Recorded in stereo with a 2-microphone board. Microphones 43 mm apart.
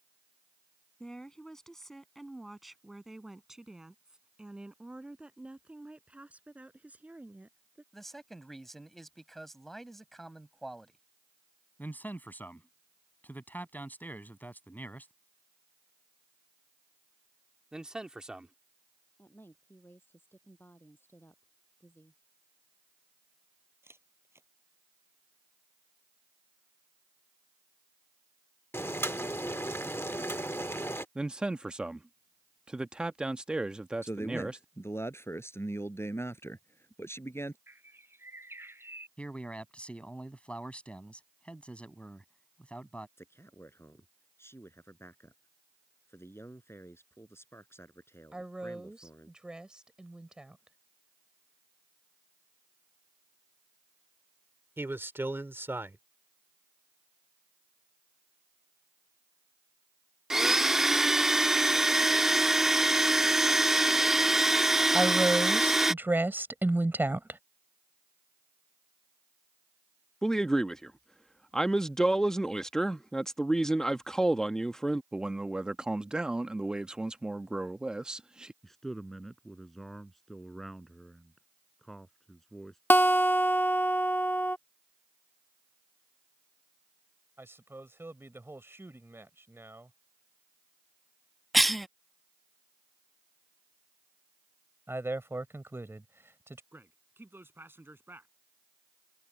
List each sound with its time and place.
1.0 s a woman speaking: 15° left (ahead or behind); by 7.8 s 40° right (ahead or behind)
7.9 s a man speaking: 5° left (ahead or behind)
11.8 s a man speaking: 45° left (ahead or behind)
17.7 s a man speaking: 15° right (ahead or behind)
19.2 s a woman speaking: 60° left (ahead or behind)
23.8 s a camera shutter: 80° right
28.7 s boiling: 75° left (ahead or behind)
31.1 s a man speaking: 20° right (ahead or behind)
34.0 s a man speaking: 80° left
37.7 s a bird: 70° right (ahead or behind)
39.2 s a man speaking: 25° left (ahead or behind)
43.2 s a man speaking: 85° left
48.3 s a woman speaking: 20° right (ahead or behind)
54.8 s a man speaking: 65° right (ahead or behind)
60.3 s a blender: 10° right (ahead or behind)
64.9 s a woman speaking: 50° right (ahead or behind)
70.2 s a man speaking: 15° left (ahead or behind)
75.1 s a man speaking: 20° right (ahead or behind)
78.6 s a man speaking: 10° left (ahead or behind)
82.9 s a guitar: 50° left (ahead or behind)
87.4 s a man speaking: 70° right (ahead or behind)
91.5 s a cough: 5° left (ahead or behind)
94.9 s a man speaking: 75° right (ahead or behind)
96.7 s a man speaking: 65° right (ahead or behind)